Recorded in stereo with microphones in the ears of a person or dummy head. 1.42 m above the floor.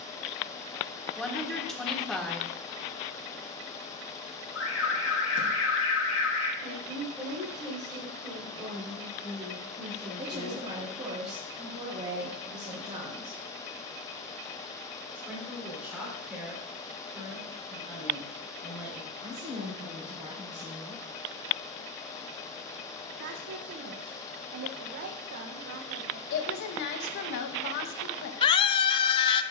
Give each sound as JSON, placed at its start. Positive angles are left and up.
{"t": 1.2, "sound": "a woman speaking", "side_deg": 5, "distance_m": 1.7}
{"t": 4.5, "sound": "an alarm", "side_deg": 75, "distance_m": 3.0}
{"t": 6.6, "sound": "a woman speaking", "side_deg": -20, "distance_m": 4.0}
{"t": 10.2, "sound": "a woman speaking", "side_deg": -25, "distance_m": 1.4}
{"t": 15.2, "sound": "a woman speaking", "side_deg": -10, "distance_m": 4.0}
{"t": 19.2, "sound": "a woman speaking", "side_deg": -35, "distance_m": 5.0}
{"t": 23.2, "sound": "a woman speaking", "side_deg": -55, "distance_m": 0.8}
{"t": 26.3, "sound": "a woman speaking", "side_deg": 60, "distance_m": 1.1}
{"t": 28.4, "sound": "a scream", "side_deg": 30, "distance_m": 0.8}